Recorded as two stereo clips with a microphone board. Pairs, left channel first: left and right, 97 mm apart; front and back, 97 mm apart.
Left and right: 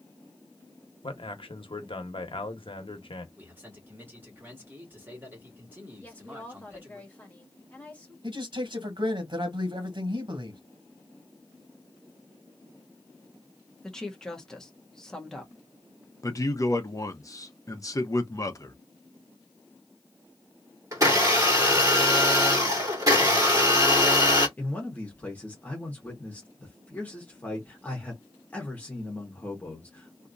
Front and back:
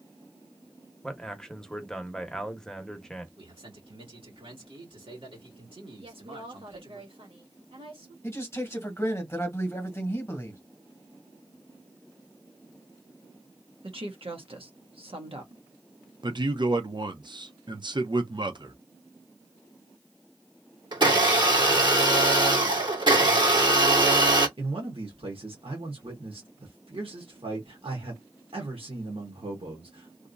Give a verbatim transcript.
What actions were done by Alexander Jan? We have sent a committee to Kerensky to say that if he continues yes, to march on Yes, we all thought it very funny. And I he just takes it for granted that I believe everything he believed. The Chief Justice summed up. But do you go at once and sit with Mother? In one of these places, I once witnessed the fiercest fight I have ever seen among hobos.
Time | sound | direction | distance
1.0 | a man speaking | 85° left | 1.0 m
3.4 | a man speaking | 160° right | 2.5 m
6.0 | a woman speaking | 165° left | 2 m
8.2 | a man speaking | 65° right | 1.5 m
13.8 | a woman speaking | 175° left | 1.3 m
16.2 | a man speaking | 145° left | 0.8 m
20.9 | a blender | 145° right | 1.8 m
24.6 | a man speaking | 165° left | 1.6 m